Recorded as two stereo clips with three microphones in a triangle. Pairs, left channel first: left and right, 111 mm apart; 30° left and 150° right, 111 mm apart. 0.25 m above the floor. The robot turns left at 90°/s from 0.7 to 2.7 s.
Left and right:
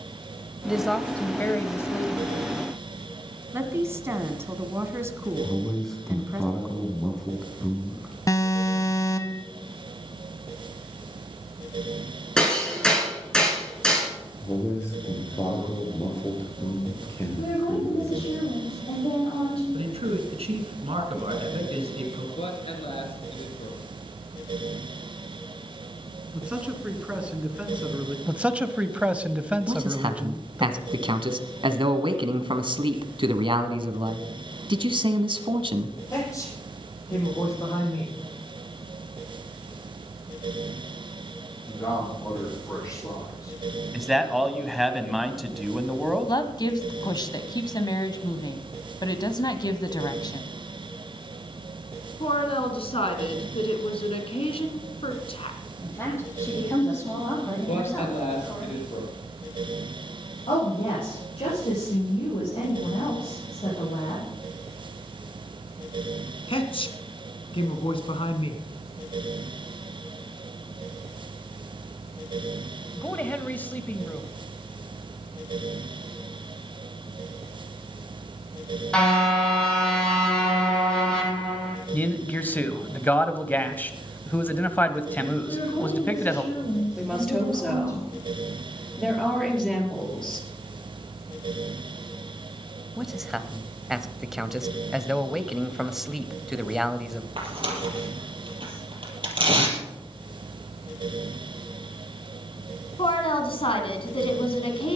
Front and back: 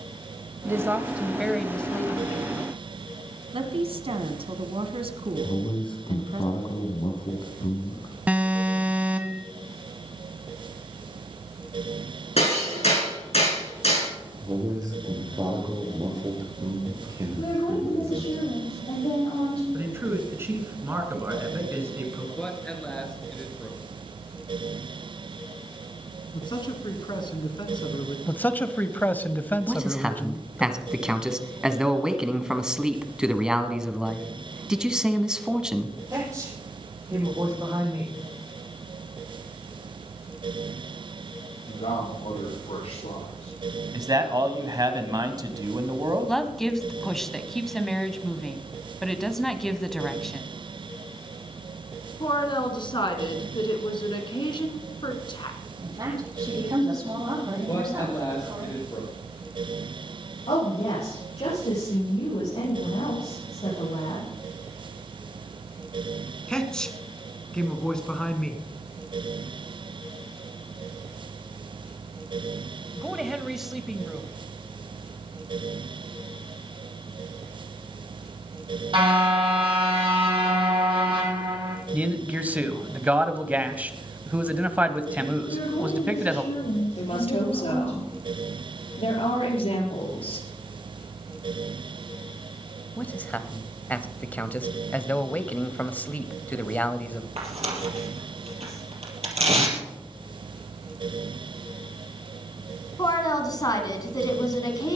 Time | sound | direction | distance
0.6 | a woman speaking | 165° right | 1.0 m
3.5 | a woman speaking | 155° right | 1.9 m
5.4 | a man speaking | 5° left | 2.5 m
8.3 | an alarm | 135° left | 1.0 m
12.4 | hammering | 10° left | 8.5 m
14.4 | a man speaking | 155° left | 5 m
17.4 | a woman speaking | 60° left | 8.5 m
19.7 | a man speaking | 85° right | 3.5 m
22.4 | a man speaking | 110° left | 3 m
26.3 | a man speaking | 10° right | 3 m
28.3 | a man speaking | 25° right | 1.0 m
29.7 | a man speaking | 70° right | 1.7 m
36.1 | a man speaking | 150° left | 8 m
41.7 | a man speaking | 30° left | 9.5 m
43.9 | a man speaking | straight behind | 1.8 m
46.3 | a woman speaking | 115° left | 1.4 m
52.2 | a woman speaking | 70° left | 2.5 m
55.8 | a woman speaking | 155° left | 9.5 m
57.7 | a man speaking | 85° left | 6 m
60.5 | a woman speaking | 60° left | 8.5 m
66.5 | a man speaking | 110° left | 2 m
72.9 | a woman speaking | 130° left | 1.0 m
78.9 | a car horn | 170° left | 6 m
81.9 | a man speaking | 145° left | 1.2 m
85.5 | a woman speaking | 30° left | 8.5 m
87.0 | a woman speaking | 5° left | 5.5 m
93.0 | a man speaking | 10° right | 0.9 m
97.4 | tearing paper | 130° right | 4 m
103.0 | a woman speaking | 75° left | 2.5 m